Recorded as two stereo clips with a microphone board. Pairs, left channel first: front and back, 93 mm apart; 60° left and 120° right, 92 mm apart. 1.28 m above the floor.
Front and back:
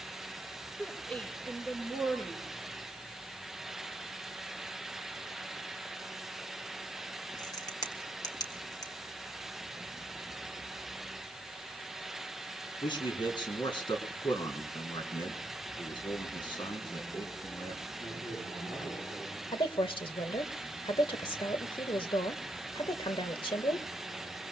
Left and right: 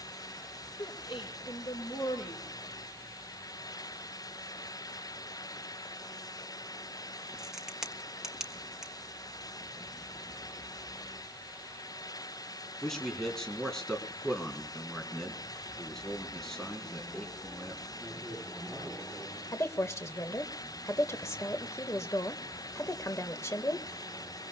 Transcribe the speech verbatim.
It is in the morning. Wish we had some more stuff to put on him, remarked Ned, who was holding his signs that old lamp. Had they forced his window? Had they took a skeleton key to his door? Had they come down the chimney?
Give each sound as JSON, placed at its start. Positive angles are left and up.
{"t": 0.8, "sound": "a woman speaking", "azimuth_deg": 75, "distance_m": 4.5}
{"t": 7.3, "sound": "a crack", "azimuth_deg": -35, "distance_m": 1.7}
{"t": 12.8, "sound": "a man speaking", "azimuth_deg": -25, "distance_m": 3.5}
{"t": 18.0, "sound": "a man speaking", "azimuth_deg": -20, "distance_m": 9.0}
{"t": 19.5, "sound": "a woman speaking", "azimuth_deg": 5, "distance_m": 1.6}